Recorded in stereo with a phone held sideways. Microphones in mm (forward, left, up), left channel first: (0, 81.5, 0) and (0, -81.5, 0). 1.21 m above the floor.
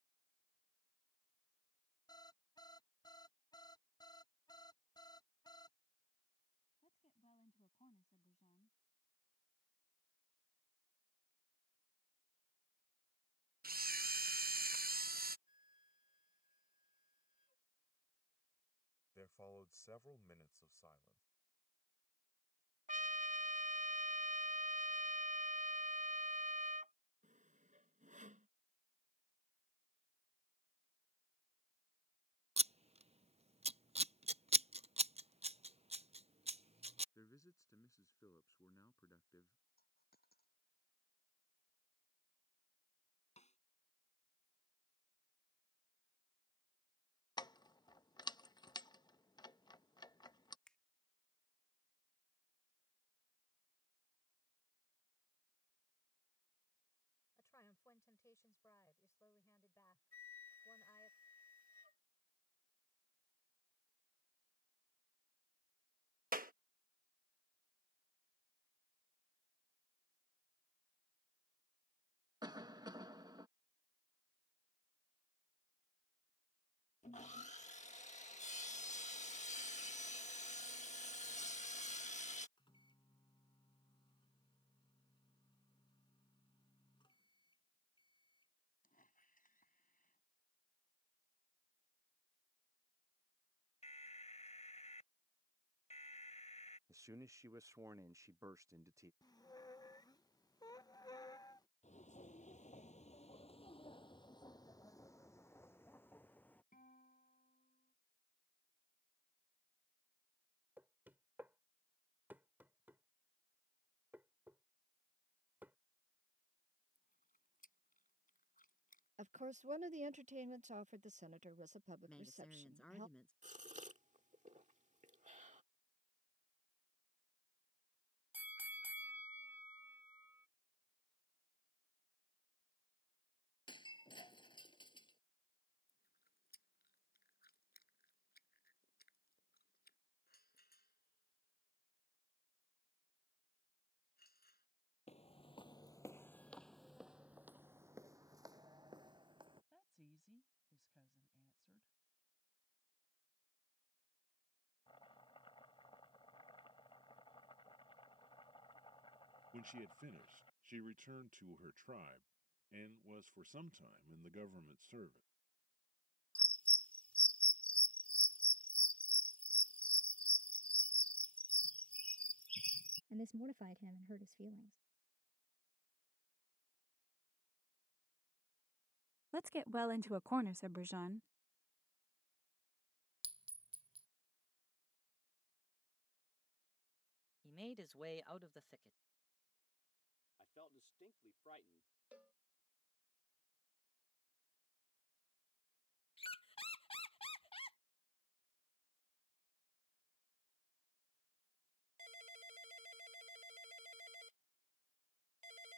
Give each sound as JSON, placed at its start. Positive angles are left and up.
{"t": 2.1, "sound": "an alarm", "side_deg": 25}
{"t": 6.8, "sound": "a woman speaking", "side_deg": 45}
{"t": 13.6, "sound": "a camera shutter", "side_deg": -70}
{"t": 15.5, "sound": "a flute", "side_deg": 55}
{"t": 19.1, "sound": "a man speaking", "side_deg": 20}
{"t": 22.9, "sound": "a trumpet", "side_deg": -55}
{"t": 27.2, "sound": "sawing", "side_deg": -50}
{"t": 32.6, "sound": "scissors", "side_deg": -40}
{"t": 37.1, "sound": "a man speaking", "side_deg": 20}
{"t": 39.8, "sound": "a dropped coin", "side_deg": 80}
{"t": 43.4, "sound": "a snare drum", "side_deg": 45}
{"t": 47.4, "sound": "keys jangling", "side_deg": 25}
{"t": 50.7, "sound": "a finger snap", "side_deg": 5}
{"t": 57.4, "sound": "a woman speaking", "side_deg": 20}
{"t": 60.1, "sound": "a flute", "side_deg": -60}
{"t": 66.3, "sound": "a clap", "side_deg": -65}
{"t": 72.4, "sound": "a cough", "side_deg": -25}
{"t": 77.0, "sound": "sawing", "side_deg": 50}
{"t": 82.6, "sound": "a microwave", "side_deg": 30}
{"t": 88.8, "sound": "a squeak", "side_deg": 60}
{"t": 93.8, "sound": "an alarm", "side_deg": 45}
{"t": 96.9, "sound": "a man speaking", "side_deg": -20}
{"t": 99.2, "sound": "a squeak", "side_deg": 25}
{"t": 101.8, "sound": "footsteps", "side_deg": 50}
{"t": 106.7, "sound": "a guitar", "side_deg": 65}
{"t": 110.8, "sound": "knocking", "side_deg": -10}
{"t": 117.0, "sound": "chewing", "side_deg": 60}
{"t": 119.2, "sound": "a woman speaking", "side_deg": -50}
{"t": 122.1, "sound": "a woman speaking", "side_deg": 5}
{"t": 123.4, "sound": "a gasp", "side_deg": -50}
{"t": 128.3, "sound": "a bell", "side_deg": -10}
{"t": 133.7, "sound": "breaking glass", "side_deg": 30}
{"t": 135.9, "sound": "chewing", "side_deg": 80}
{"t": 140.3, "sound": "a rattle", "side_deg": 80}
{"t": 145.1, "sound": "footsteps", "side_deg": 45}
{"t": 149.7, "sound": "a woman speaking", "side_deg": 0}
{"t": 154.9, "sound": "chopping", "side_deg": 35}
{"t": 159.5, "sound": "a man speaking", "side_deg": -55}
{"t": 166.3, "sound": "a bird", "side_deg": 10}
{"t": 173.1, "sound": "a woman speaking", "side_deg": -55}
{"t": 179.3, "sound": "a woman speaking", "side_deg": -15}
{"t": 183.2, "sound": "a clink", "side_deg": -35}
{"t": 187.4, "sound": "a man speaking", "side_deg": 0}
{"t": 190.4, "sound": "a man speaking", "side_deg": 50}
{"t": 192.1, "sound": "a cowbell", "side_deg": -10}
{"t": 196.2, "sound": "a squeak", "side_deg": 35}
{"t": 202.0, "sound": "a ringtone", "side_deg": -55}